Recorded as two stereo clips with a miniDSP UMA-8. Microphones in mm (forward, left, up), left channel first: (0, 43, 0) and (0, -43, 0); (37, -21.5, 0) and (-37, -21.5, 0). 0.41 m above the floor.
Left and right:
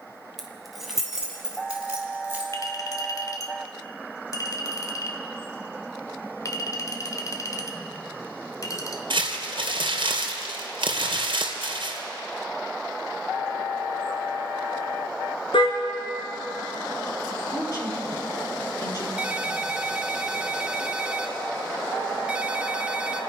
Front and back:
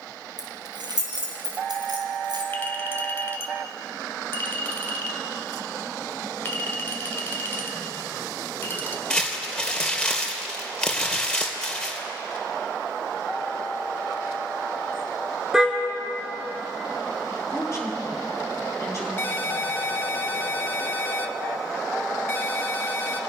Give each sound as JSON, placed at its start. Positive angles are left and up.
{"t": 0.4, "sound": "keys jangling", "azimuth_deg": 175, "distance_m": 1.9}
{"t": 2.5, "sound": "a clink", "azimuth_deg": 55, "distance_m": 1.4}
{"t": 9.1, "sound": "crumpling", "azimuth_deg": -75, "distance_m": 2.5}
{"t": 15.5, "sound": "a car horn", "azimuth_deg": 95, "distance_m": 3.0}
{"t": 17.5, "sound": "a woman speaking", "azimuth_deg": 55, "distance_m": 5.5}
{"t": 19.2, "sound": "a ringtone", "azimuth_deg": -25, "distance_m": 0.8}